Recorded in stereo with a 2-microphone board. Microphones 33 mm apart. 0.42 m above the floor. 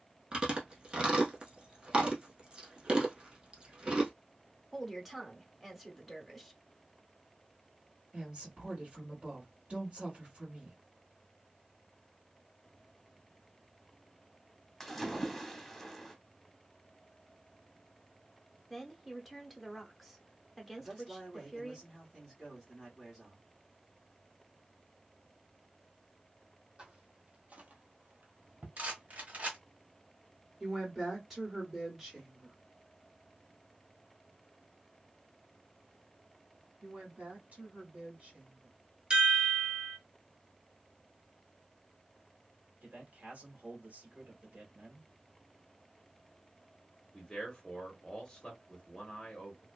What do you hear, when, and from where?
0.3 s chewing: 30° right (ahead or behind), 0.8 m
4.7 s a woman speaking: 5° right (ahead or behind), 0.8 m
8.1 s a woman speaking: 40° right (ahead or behind), 1.4 m
14.8 s a splash: 5° left (ahead or behind), 0.6 m
18.7 s a woman speaking: centre (ahead or behind), 0.7 m
20.8 s a man speaking: 15° right (ahead or behind), 1.2 m
26.8 s footsteps: 30° right (ahead or behind), 1.1 m; by 28.7 s 55° right (ahead or behind), 0.8 m
28.8 s a rattle: 50° right (ahead or behind), 1.0 m
30.6 s a woman speaking: 5° right (ahead or behind), 1.3 m
36.8 s a woman speaking: 50° right (ahead or behind), 1.3 m
39.1 s a chime: 30° right (ahead or behind), 0.9 m
42.8 s a man speaking: 50° right (ahead or behind), 1.2 m
47.1 s a man speaking: 15° left (ahead or behind), 0.9 m